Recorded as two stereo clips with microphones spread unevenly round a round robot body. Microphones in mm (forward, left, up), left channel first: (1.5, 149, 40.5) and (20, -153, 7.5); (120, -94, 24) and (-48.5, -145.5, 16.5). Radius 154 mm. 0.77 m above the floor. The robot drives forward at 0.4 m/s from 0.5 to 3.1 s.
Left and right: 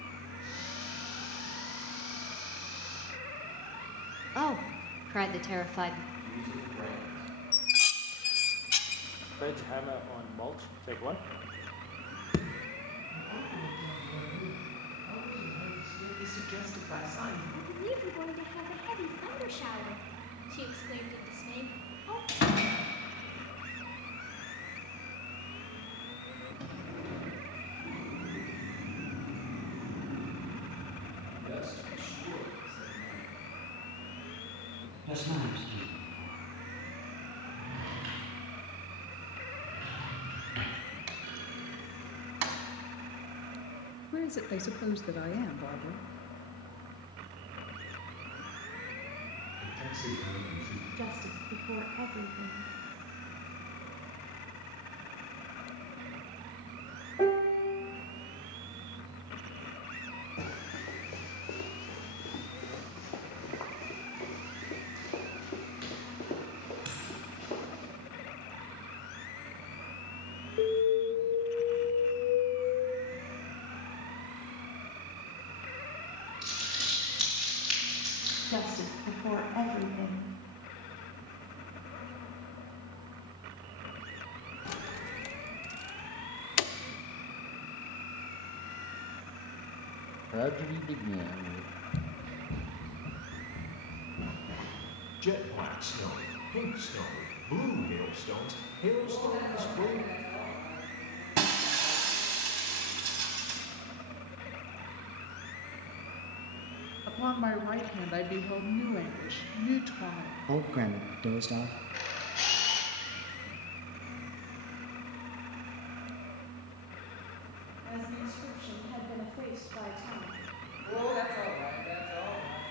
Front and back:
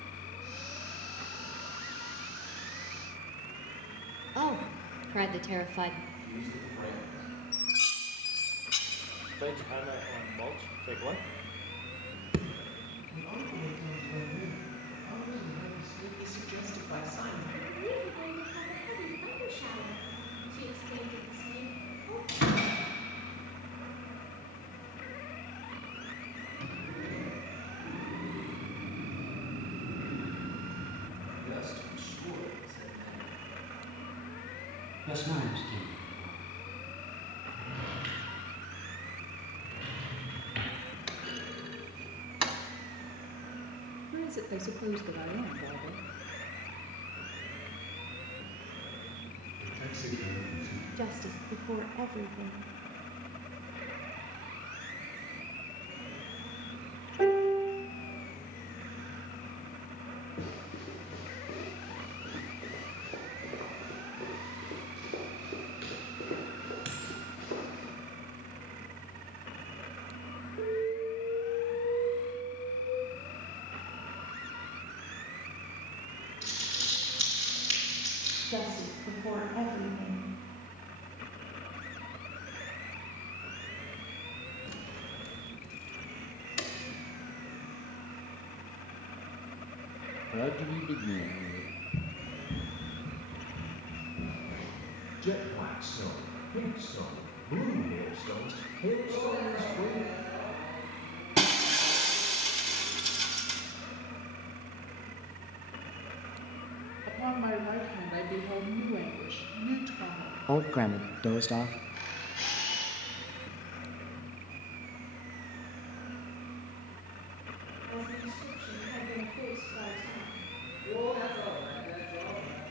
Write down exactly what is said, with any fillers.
Oh, cried the terrified. Use his brains. Sledgehammer on mulch. Take one. My uncle worked on the Wyoming. How was a heavy snow? As suggested by Simon. I believe we're going to have a heavy thunder shower, she exclaimed in dismay. Oh. Yes, to be sure, said Ned. Yes, ma'am, Steve. Where is it they suppose that I am, Barbara? Taxi driver. Justice before everything. Justice before everything. Tragedy began with jet black snow, pink snow, blue hailstones, hailstones, blue. Upon my right hand I behold new anguish, new twine. Old Grandma dozed off. As the inscription had been effaced by time. Oh, that's all right, that's all right.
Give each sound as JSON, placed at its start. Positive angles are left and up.
{"t": 4.3, "sound": "a woman speaking", "azimuth_deg": -170, "distance_m": 0.7}
{"t": 6.1, "sound": "a man speaking", "azimuth_deg": -175, "distance_m": 4.0}
{"t": 7.5, "sound": "dishes clattering", "azimuth_deg": 50, "distance_m": 0.8}
{"t": 9.4, "sound": "hammering", "azimuth_deg": 175, "distance_m": 0.6}
{"t": 13.1, "sound": "a man speaking", "azimuth_deg": -130, "distance_m": 5.0}
{"t": 16.2, "sound": "a woman speaking", "azimuth_deg": -175, "distance_m": 3.0}
{"t": 17.5, "sound": "a woman speaking", "azimuth_deg": 130, "distance_m": 1.7}
{"t": 22.3, "sound": "a door slam", "azimuth_deg": 150, "distance_m": 3.5}
{"t": 26.6, "sound": "a sliding door", "azimuth_deg": -175, "distance_m": 2.0}
{"t": 31.4, "sound": "a man speaking", "azimuth_deg": -155, "distance_m": 5.0}
{"t": 35.1, "sound": "a man speaking", "azimuth_deg": -110, "distance_m": 5.5}
{"t": 37.5, "sound": "a drawer", "azimuth_deg": -140, "distance_m": 5.0}
{"t": 41.1, "sound": "a clunk", "azimuth_deg": -100, "distance_m": 1.3}
{"t": 44.1, "sound": "a woman speaking", "azimuth_deg": 150, "distance_m": 0.7}
{"t": 49.6, "sound": "a man speaking", "azimuth_deg": -175, "distance_m": 4.5}
{"t": 51.0, "sound": "a woman speaking", "azimuth_deg": -130, "distance_m": 0.7}
{"t": 57.2, "sound": "a piano", "azimuth_deg": 175, "distance_m": 1.7}
{"t": 60.4, "sound": "running footsteps", "azimuth_deg": 80, "distance_m": 3.0}
{"t": 66.8, "sound": "a dropped coin", "azimuth_deg": -165, "distance_m": 2.0}
{"t": 70.6, "sound": "an alarm", "azimuth_deg": 80, "distance_m": 1.0}
{"t": 76.4, "sound": "crumpling", "azimuth_deg": -175, "distance_m": 4.5}
{"t": 78.5, "sound": "a woman speaking", "azimuth_deg": 110, "distance_m": 1.2}
{"t": 84.7, "sound": "keys jangling", "azimuth_deg": 75, "distance_m": 0.6}
{"t": 90.3, "sound": "a man speaking", "azimuth_deg": 20, "distance_m": 0.7}
{"t": 91.9, "sound": "running footsteps", "azimuth_deg": 75, "distance_m": 1.8}
{"t": 95.2, "sound": "a man speaking", "azimuth_deg": 65, "distance_m": 2.5}
{"t": 99.0, "sound": "a woman speaking", "azimuth_deg": 165, "distance_m": 2.5}
{"t": 101.4, "sound": "breaking glass", "azimuth_deg": -110, "distance_m": 1.5}
{"t": 107.1, "sound": "a woman speaking", "azimuth_deg": 150, "distance_m": 1.0}
{"t": 110.5, "sound": "a man speaking", "azimuth_deg": -65, "distance_m": 0.7}
{"t": 111.9, "sound": "a camera shutter", "azimuth_deg": 90, "distance_m": 1.4}
{"t": 117.8, "sound": "a woman speaking", "azimuth_deg": 180, "distance_m": 1.9}
{"t": 120.8, "sound": "a woman speaking", "azimuth_deg": 80, "distance_m": 2.0}